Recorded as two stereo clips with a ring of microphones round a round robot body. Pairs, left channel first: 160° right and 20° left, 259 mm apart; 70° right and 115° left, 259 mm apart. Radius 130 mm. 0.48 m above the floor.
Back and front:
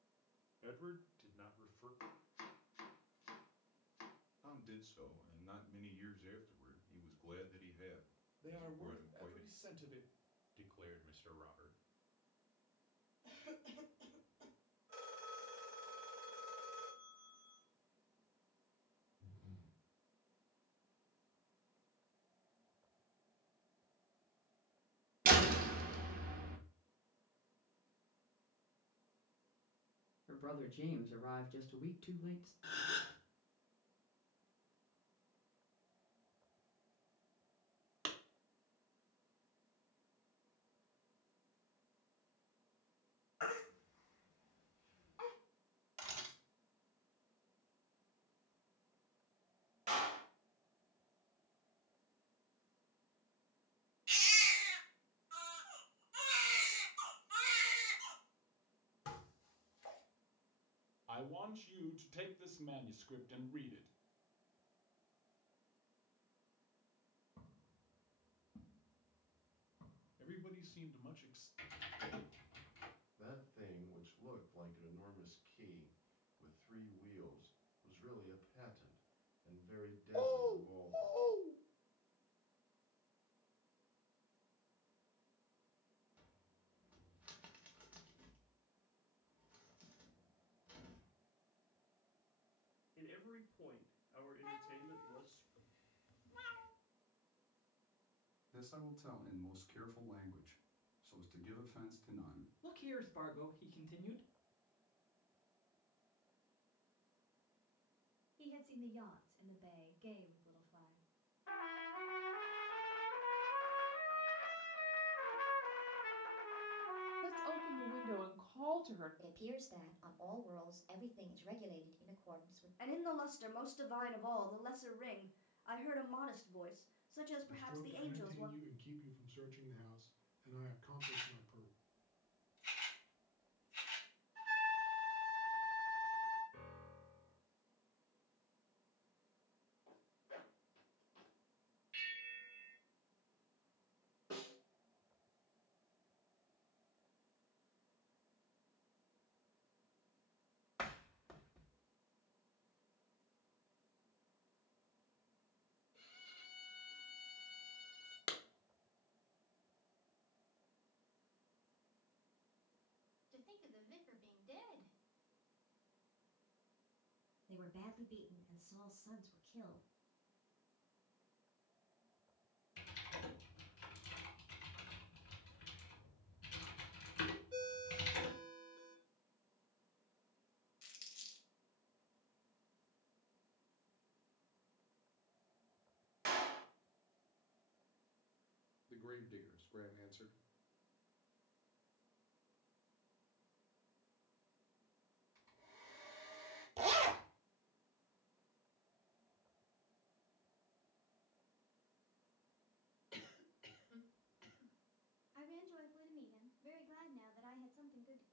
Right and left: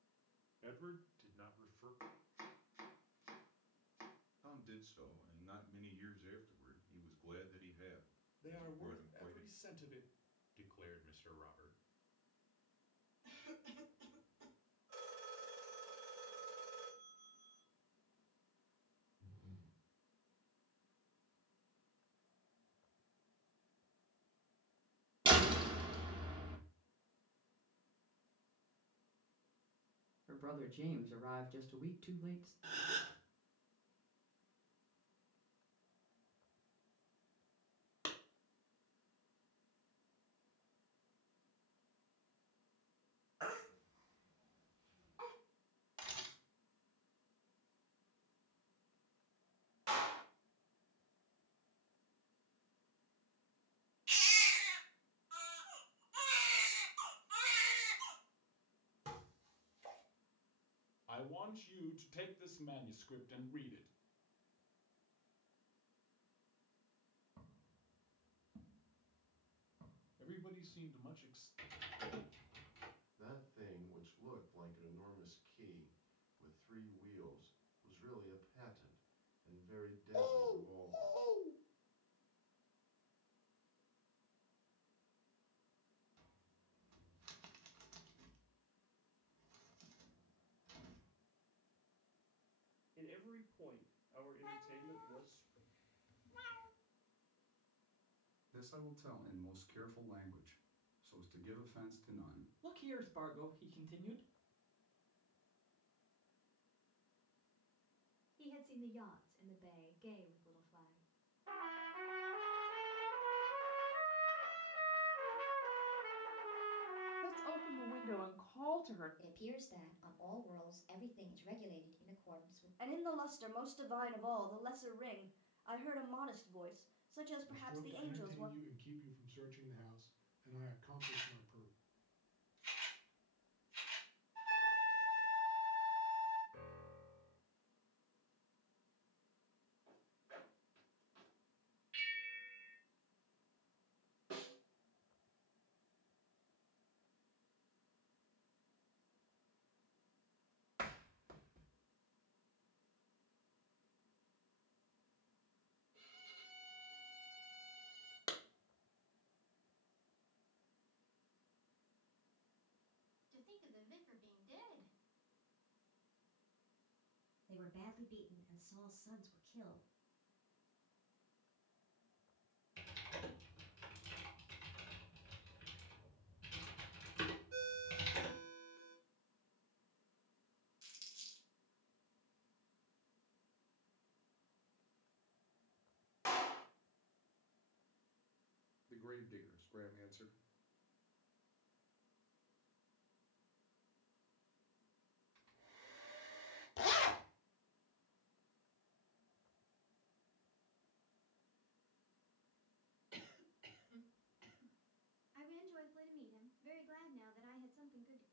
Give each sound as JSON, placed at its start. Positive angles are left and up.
{"t": 0.6, "sound": "a man speaking", "azimuth_deg": 70, "distance_m": 0.7}
{"t": 2.0, "sound": "chopping", "azimuth_deg": -170, "distance_m": 1.1}
{"t": 4.4, "sound": "a man speaking", "azimuth_deg": 110, "distance_m": 1.4}
{"t": 8.4, "sound": "a man speaking", "azimuth_deg": -35, "distance_m": 0.9}
{"t": 13.2, "sound": "a cough", "azimuth_deg": 95, "distance_m": 2.5}
{"t": 14.9, "sound": "a phone ringing", "azimuth_deg": 100, "distance_m": 2.5}
{"t": 19.2, "sound": "breathing", "azimuth_deg": 115, "distance_m": 1.9}
{"t": 25.2, "sound": "a door slam", "azimuth_deg": 50, "distance_m": 0.7}
{"t": 30.3, "sound": "a man speaking", "azimuth_deg": -175, "distance_m": 0.9}
{"t": 32.6, "sound": "a gasp", "azimuth_deg": 165, "distance_m": 0.7}
{"t": 38.0, "sound": "a clap", "azimuth_deg": 10, "distance_m": 0.9}
{"t": 43.4, "sound": "a baby crying", "azimuth_deg": -170, "distance_m": 1.4}
{"t": 46.0, "sound": "a camera shutter", "azimuth_deg": 55, "distance_m": 1.0}
{"t": 49.9, "sound": "a clap", "azimuth_deg": 85, "distance_m": 1.9}
{"t": 54.1, "sound": "a baby crying", "azimuth_deg": 80, "distance_m": 1.7}
{"t": 59.0, "sound": "dishes clattering", "azimuth_deg": 175, "distance_m": 1.1}
{"t": 61.1, "sound": "a man speaking", "azimuth_deg": -30, "distance_m": 0.8}
{"t": 67.4, "sound": "footsteps", "azimuth_deg": 90, "distance_m": 1.1}
{"t": 70.2, "sound": "a man speaking", "azimuth_deg": -125, "distance_m": 0.8}
{"t": 71.6, "sound": "typing on a keyboard", "azimuth_deg": 155, "distance_m": 1.9}
{"t": 73.2, "sound": "a man speaking", "azimuth_deg": 105, "distance_m": 2.5}
{"t": 80.1, "sound": "a bird", "azimuth_deg": -75, "distance_m": 0.5}
{"t": 86.2, "sound": "a cupboard door", "azimuth_deg": 105, "distance_m": 0.8}
{"t": 93.0, "sound": "a man speaking", "azimuth_deg": 160, "distance_m": 1.9}
{"t": 94.4, "sound": "a cat meowing", "azimuth_deg": -115, "distance_m": 0.6}
{"t": 98.5, "sound": "a man speaking", "azimuth_deg": 110, "distance_m": 2.5}
{"t": 102.6, "sound": "a man speaking", "azimuth_deg": 165, "distance_m": 1.4}
{"t": 108.4, "sound": "a woman speaking", "azimuth_deg": 25, "distance_m": 1.0}
{"t": 111.5, "sound": "a trumpet", "azimuth_deg": 180, "distance_m": 1.5}
{"t": 117.2, "sound": "a woman speaking", "azimuth_deg": -5, "distance_m": 0.7}
{"t": 119.2, "sound": "a woman speaking", "azimuth_deg": -45, "distance_m": 1.0}
{"t": 122.8, "sound": "a woman speaking", "azimuth_deg": 170, "distance_m": 0.8}
{"t": 127.5, "sound": "a man speaking", "azimuth_deg": 60, "distance_m": 1.4}
{"t": 131.0, "sound": "a camera shutter", "azimuth_deg": 145, "distance_m": 2.5}
{"t": 134.3, "sound": "a trumpet", "azimuth_deg": 65, "distance_m": 1.7}
{"t": 136.5, "sound": "a piano", "azimuth_deg": 85, "distance_m": 2.5}
{"t": 139.9, "sound": "a zipper", "azimuth_deg": 140, "distance_m": 2.5}
{"t": 141.9, "sound": "a bell", "azimuth_deg": 75, "distance_m": 1.0}
{"t": 144.3, "sound": "a snare drum", "azimuth_deg": 125, "distance_m": 3.0}
{"t": 150.8, "sound": "a door slam", "azimuth_deg": 115, "distance_m": 0.9}
{"t": 155.9, "sound": "a violin", "azimuth_deg": 115, "distance_m": 1.9}
{"t": 158.3, "sound": "a clap", "azimuth_deg": -135, "distance_m": 0.6}
{"t": 163.3, "sound": "a woman speaking", "azimuth_deg": 105, "distance_m": 2.5}
{"t": 167.5, "sound": "a woman speaking", "azimuth_deg": 80, "distance_m": 2.5}
{"t": 172.8, "sound": "typing on a keyboard", "azimuth_deg": -170, "distance_m": 2.0}
{"t": 177.5, "sound": "a ringtone", "azimuth_deg": 95, "distance_m": 1.0}
{"t": 180.8, "sound": "crumpling", "azimuth_deg": -170, "distance_m": 1.3}
{"t": 186.2, "sound": "a clap", "azimuth_deg": 5, "distance_m": 0.7}
{"t": 188.9, "sound": "a man speaking", "azimuth_deg": -125, "distance_m": 0.7}
{"t": 195.3, "sound": "a hair dryer", "azimuth_deg": 100, "distance_m": 2.5}
{"t": 196.8, "sound": "a zipper", "azimuth_deg": -40, "distance_m": 0.5}
{"t": 203.1, "sound": "a cough", "azimuth_deg": 115, "distance_m": 2.0}
{"t": 205.3, "sound": "a woman speaking", "azimuth_deg": 90, "distance_m": 1.6}